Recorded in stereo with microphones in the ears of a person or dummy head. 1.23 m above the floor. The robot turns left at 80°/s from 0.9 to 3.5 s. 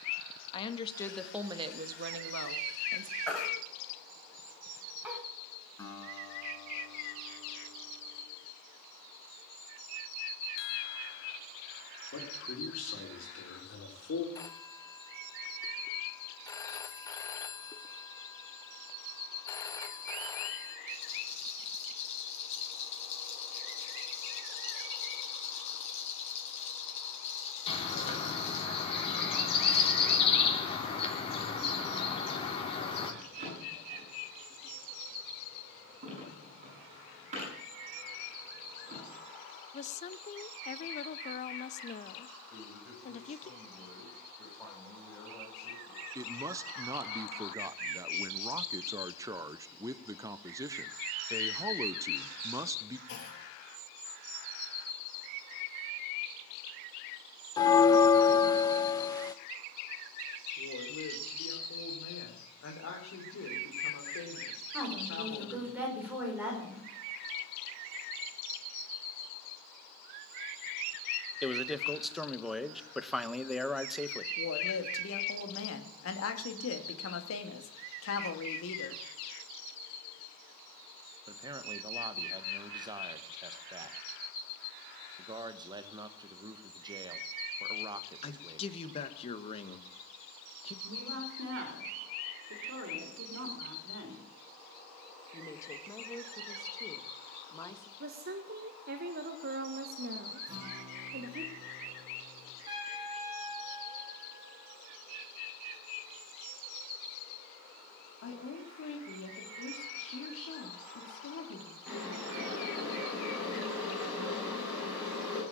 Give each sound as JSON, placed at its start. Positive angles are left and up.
{"t": 0.5, "sound": "a woman speaking", "azimuth_deg": 30, "distance_m": 1.5}
{"t": 3.3, "sound": "a baby crying", "side_deg": 15, "distance_m": 3.0}
{"t": 5.8, "sound": "a guitar", "side_deg": 15, "distance_m": 3.5}
{"t": 10.6, "sound": "a chime", "side_deg": 75, "distance_m": 1.7}
{"t": 12.1, "sound": "a man speaking", "side_deg": 65, "distance_m": 4.5}
{"t": 14.3, "sound": "a phone ringing", "side_deg": 10, "distance_m": 0.7}
{"t": 20.9, "sound": "a rattle", "side_deg": 50, "distance_m": 4.0}
{"t": 27.7, "sound": "a bird", "side_deg": 35, "distance_m": 3.0}
{"t": 33.2, "sound": "a drawer", "side_deg": -35, "distance_m": 6.5}
{"t": 39.7, "sound": "a woman speaking", "side_deg": 40, "distance_m": 0.7}
{"t": 42.5, "sound": "a man speaking", "side_deg": 0, "distance_m": 8.5}
{"t": 46.1, "sound": "a man speaking", "side_deg": -15, "distance_m": 0.5}
{"t": 53.1, "sound": "a clunk", "side_deg": 60, "distance_m": 1.0}
{"t": 57.6, "sound": "a bell", "side_deg": 15, "distance_m": 0.6}
{"t": 60.6, "sound": "a woman speaking", "side_deg": 80, "distance_m": 3.0}
{"t": 64.7, "sound": "a woman speaking", "side_deg": -10, "distance_m": 5.0}
{"t": 71.4, "sound": "a man speaking", "side_deg": 0, "distance_m": 1.0}
{"t": 74.4, "sound": "a woman speaking", "side_deg": 80, "distance_m": 2.5}
{"t": 81.3, "sound": "a man speaking", "side_deg": -25, "distance_m": 1.0}
{"t": 88.2, "sound": "a man speaking", "side_deg": 35, "distance_m": 1.5}
{"t": 90.8, "sound": "a woman speaking", "side_deg": -70, "distance_m": 3.0}
{"t": 95.3, "sound": "a woman speaking", "side_deg": 20, "distance_m": 1.7}
{"t": 98.0, "sound": "a woman speaking", "side_deg": -55, "distance_m": 1.1}
{"t": 100.5, "sound": "a guitar", "side_deg": -25, "distance_m": 6.0}
{"t": 102.7, "sound": "a trumpet", "side_deg": -25, "distance_m": 7.5}
{"t": 108.2, "sound": "a woman speaking", "side_deg": 85, "distance_m": 2.5}
{"t": 111.9, "sound": "boiling", "side_deg": -10, "distance_m": 10.0}